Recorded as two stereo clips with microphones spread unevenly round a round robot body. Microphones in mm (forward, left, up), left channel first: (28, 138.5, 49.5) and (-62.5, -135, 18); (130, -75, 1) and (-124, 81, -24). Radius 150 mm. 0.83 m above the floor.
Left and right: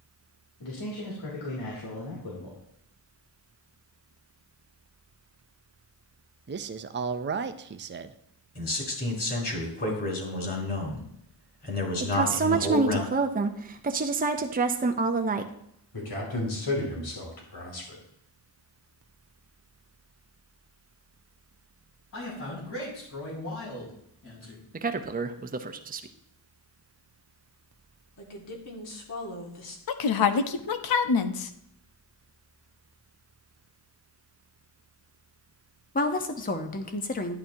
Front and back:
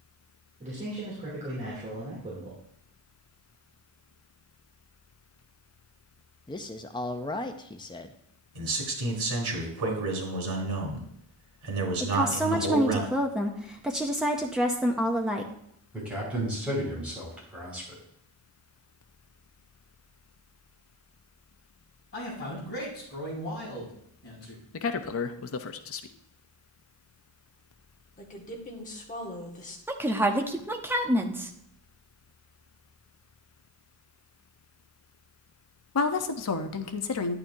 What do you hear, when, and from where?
0.6 s a man speaking: 85° left, 3 m
6.5 s a man speaking: 105° right, 0.6 m
8.6 s a man speaking: 130° left, 4 m
12.0 s a woman speaking: 130° right, 0.7 m
15.9 s a man speaking: 60° left, 5.5 m
22.1 s a man speaking: 25° left, 6 m
24.7 s a man speaking: 65° right, 0.7 m
28.2 s a woman speaking: 35° left, 2 m
29.9 s a woman speaking: 65° left, 0.9 m
36.0 s a woman speaking: 10° left, 0.9 m